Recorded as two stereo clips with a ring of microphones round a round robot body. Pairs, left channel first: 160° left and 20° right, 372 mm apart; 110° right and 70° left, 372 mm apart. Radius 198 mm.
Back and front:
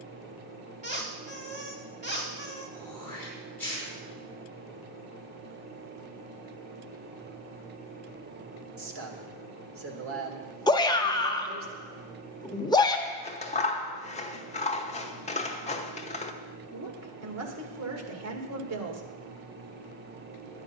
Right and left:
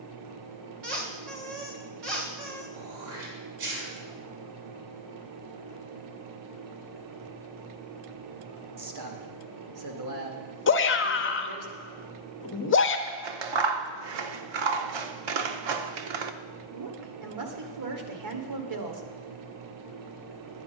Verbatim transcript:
Stop, said the lad. And Leslie flourished a handful of bills.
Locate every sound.
0.8 s a squeak: 50° left, 3 m
2.7 s throat clearing: 70° left, 5.5 m
8.8 s a man speaking: 30° left, 2 m
10.7 s a shout: 130° right, 1.1 m
13.1 s scissors: 85° left, 0.8 m
16.7 s a woman speaking: 25° left, 1.9 m